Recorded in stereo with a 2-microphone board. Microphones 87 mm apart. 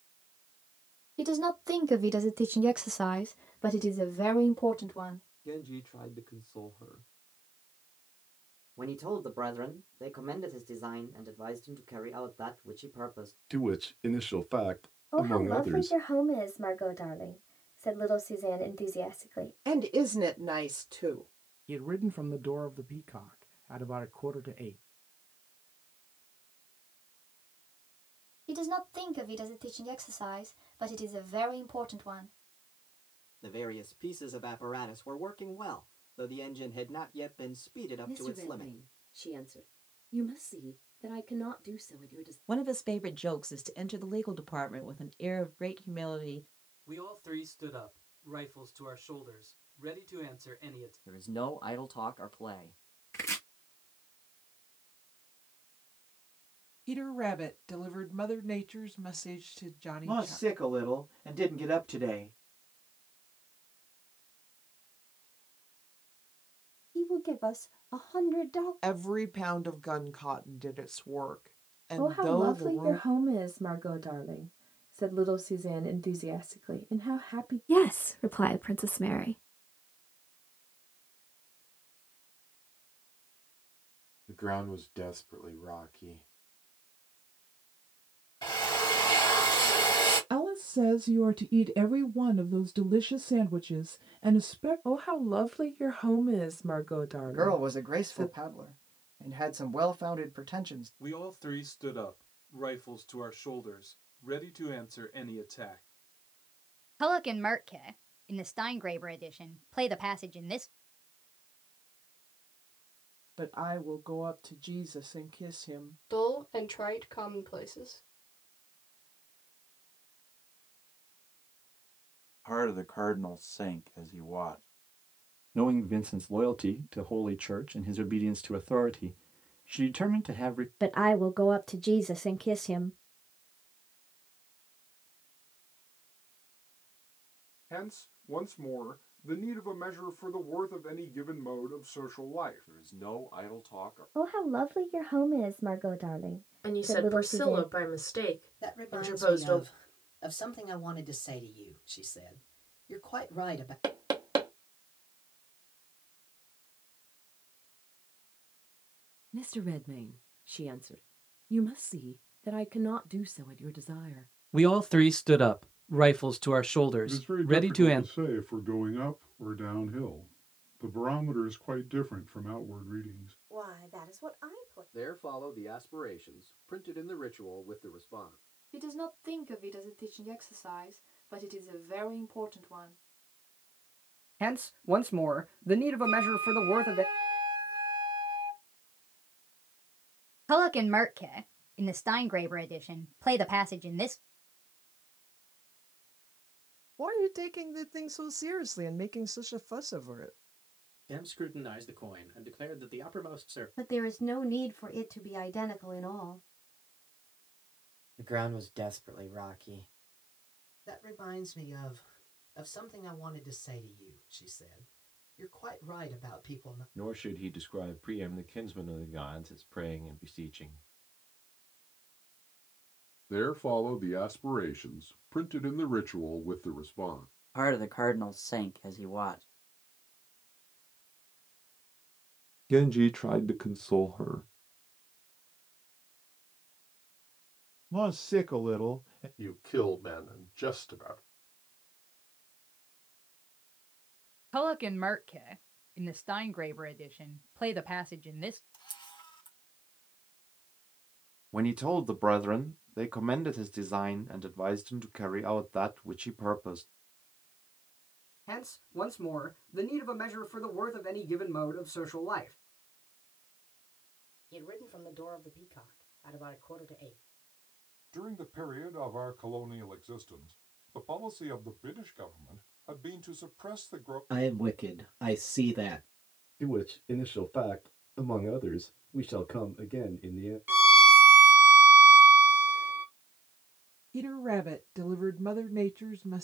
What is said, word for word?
He does not think of it as a teaching exercise, but it is a very important one. Genji tried to console her. When he told the brethren, they commended his design and advised him to carry out that which he purposed. To which, initial fact, oh, among how lovely others, your home is, Margot darling, said little Suzanne enthusiastically. And isn't it nice, too? He had ridden from the door of the Peacock at about a quarter to eight. He does not think of it as a teaching exercise, but it is a very important one. The various pieces of apparatus were working well, though the engine had not yet been speeded up Mister to its Redwing, limit. She answered, you must see that I cannot do so at your disposal. One of his favorite jokes is to enter the legal department with an air of great humility. We all three stood up, rifles to our shoulders, ready to answer any attack. There is no idle talk or play. Peter Rabbit delivered Mother Nature's message to Johnny Chuck. I was sick a little and didn't get up today. He will give us a hundred dollars. Every pound of gun cotton did its work. And oh, how lovely your home is, Margot darling, said little Suzanne enthusiastically, and how happy. Yes, replied Princess Mary. The ground was desperately rocky. Alice says you are to eat every one of those delicious sandwiches, and especially... Oh, how lovely your home is, Margot darling. The girl was a graceful paddler, and had some well-founded pretensions. We all three stood up, rifles to our shoulders, ready to answer any attack. Tulloch and Mertke, in the Steingraber edition, play the passage in this. But I will go up to Jesus and kiss him. Dull and trite commonplaces. Heart of the cardinal sank as he watched. Knowing Vincent's loyalty to Holy Church and his obedience to authority, she determined to have... Re but I will go up to Jesus and kiss him. Hence, once more, the need of a measure for the worth of any given mode of social life. There is no idle talk. Or oh, how lovely your home is, Margot darling. And you said Priscilla by mistake. That reminds me of, of something I wanted to say to you, she said. You're quite right about... Mister Redmayne, she answered, you must see that I cannot do so at your desire. We all three stood up, rifles to our shoulders, it's very ready to answer. To say if we're going up or downhill. The barometer is quite different from outward readings. Why, that is what I put. There follow the aspirations, printed in the ritual with the response. He does not think of it as a teaching exercise, but it is a very important one. Hence, once more, the need of a measure for the worth of it. Tulloch and Mertke, in the Steingraber edition, play the passage in this. Why are you taking the thing so seriously and making such a fuss over it? Dem scrutinized the coin and declared that the uppermost surface... But there is no need for it to be identical in all. The ground was desperately rocky. That reminds me of, of something I wanted to say to you, she said. You're quite right about people not... Nor should he describe Priam, the kinsman of the gods, as praying and beseeching. There follow the aspirations, printed in the ritual with the response. Heart of the cardinal sank as he watched. Genji tried to console her. I was sick a little. You killed men and just about. Tulloch and Mertke, in the Steingraber edition, play the passage in this. When he told the brethren, they commended his design and advised him to carry out that which he purposed. Hence, once more, the need of a measure for the worth of any given mode of social life. He had ridden from the door of the Peacock at about a quarter to eight. During the period of our colonial existence, the policy of the British government had been to suppress the growth... I am wicked, I see that. To which initial fact, among others, we shall come again in the end. Peter Rabbit delivered Mother Nature's message.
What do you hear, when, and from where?
1.2 s a woman speaking: 50° right (ahead or behind), 1.7 m; by 5.3 s 50° left (ahead or behind), 2 m
5.5 s a man speaking: 60° left (ahead or behind), 1.9 m
8.8 s a man speaking: 50° right (ahead or behind), 1.5 m
13.5 s a man speaking: centre (ahead or behind), 1.0 m
15.1 s a woman speaking: 35° left (ahead or behind), 1.9 m
19.6 s a woman speaking: 60° right (ahead or behind), 1.7 m
21.7 s a man speaking: 20° right (ahead or behind), 0.7 m
28.5 s a woman speaking: 70° right (ahead or behind), 2.5 m
33.4 s a man speaking: 65° left (ahead or behind), 1.8 m
38.1 s a woman speaking: 5° right (ahead or behind), 1.7 m
42.5 s a woman speaking: 10° left (ahead or behind), 0.7 m
46.9 s a man speaking: 40° right (ahead or behind), 2.5 m
51.1 s a man speaking: 65° left (ahead or behind), 1.0 m
53.1 s chopping: 35° left (ahead or behind), 1.1 m
56.9 s a woman speaking: 5° left (ahead or behind), 1.2 m
60.0 s a man speaking: 15° right (ahead or behind), 1.5 m
67.0 s a woman speaking: 40° left (ahead or behind), 1.5 m
68.8 s a woman speaking: 5° left (ahead or behind), 0.7 m
72.0 s a woman speaking: 50° right (ahead or behind), 1.3 m
77.7 s a woman speaking: 25° left (ahead or behind), 0.6 m
84.3 s a man speaking: 30° left (ahead or behind), 1.4 m
88.4 s a drill: 60° left (ahead or behind), 2 m
90.3 s a woman speaking: 65° right (ahead or behind), 0.7 m
94.8 s a woman speaking: centre (ahead or behind), 0.7 m
97.3 s a man speaking: 55° right (ahead or behind), 1.1 m
101.0 s a man speaking: 50° left (ahead or behind), 1.7 m
107.0 s a woman speaking: 5° right (ahead or behind), 0.5 m
113.4 s a woman speaking: 55° right (ahead or behind), 1.1 m
116.1 s a woman speaking: 70° left (ahead or behind), 2.5 m
122.5 s a man speaking: 35° left (ahead or behind), 1.0 m
125.5 s a man speaking: 15° right (ahead or behind), 1.0 m
130.8 s a woman speaking: 5° left (ahead or behind), 0.5 m
137.7 s a man speaking: 40° left (ahead or behind), 1.5 m
142.7 s a man speaking: 65° left (ahead or behind), 1.5 m
144.2 s a woman speaking: 20° right (ahead or behind), 0.6 m
146.6 s a woman speaking: 40° left (ahead or behind), 2.5 m
148.6 s a man speaking: 75° left (ahead or behind), 2.5 m
153.8 s knocking: 55° right (ahead or behind), 1.0 m
159.3 s a woman speaking: 20° right (ahead or behind), 0.6 m
164.5 s a man speaking: 10° left (ahead or behind), 0.5 m
167.1 s a man speaking: 5° right (ahead or behind), 1.1 m
173.5 s a woman speaking: 40° right (ahead or behind), 2.5 m
174.9 s a man speaking: 65° left (ahead or behind), 1.8 m
178.7 s a woman speaking: 20° right (ahead or behind), 2 m
184.4 s a man speaking: 20° right (ahead or behind), 0.9 m
186.0 s a flute: 60° right (ahead or behind), 0.9 m
190.5 s a woman speaking: 30° right (ahead or behind), 0.7 m
197.0 s a woman speaking: 40° right (ahead or behind), 0.5 m
201.1 s a man speaking: 70° right (ahead or behind), 1.7 m
203.8 s a woman speaking: 35° left (ahead or behind), 1.9 m
208.2 s a man speaking: 70° right (ahead or behind), 1.8 m
210.9 s a man speaking: 65° left (ahead or behind), 2.5 m
216.9 s a man speaking: centre (ahead or behind), 1.0 m
223.3 s a man speaking: 35° left (ahead or behind), 1.0 m
227.6 s a man speaking: 40° left (ahead or behind), 0.9 m
232.7 s a man speaking: 10° left (ahead or behind), 0.7 m
237.9 s a man speaking: 5° right (ahead or behind), 0.5 m
239.4 s a man speaking: 55° left (ahead or behind), 2 m
244.5 s a woman speaking: 15° right (ahead or behind), 0.6 m
248.7 s a camera shutter: 60° left (ahead or behind), 1.2 m
251.5 s a man speaking: 15° right (ahead or behind), 1.1 m
258.5 s a man speaking: 45° left (ahead or behind), 2.5 m
264.5 s a man speaking: 65° left (ahead or behind), 2.5 m
268.1 s a man speaking: 65° right (ahead or behind), 2.0 m
274.3 s a man speaking: 25° right (ahead or behind), 1.2 m
276.6 s a man speaking: 20° left (ahead or behind), 1.6 m
280.7 s a violin: 25° right (ahead or behind), 1.0 m
284.1 s a woman speaking: 35° right (ahead or behind), 0.7 m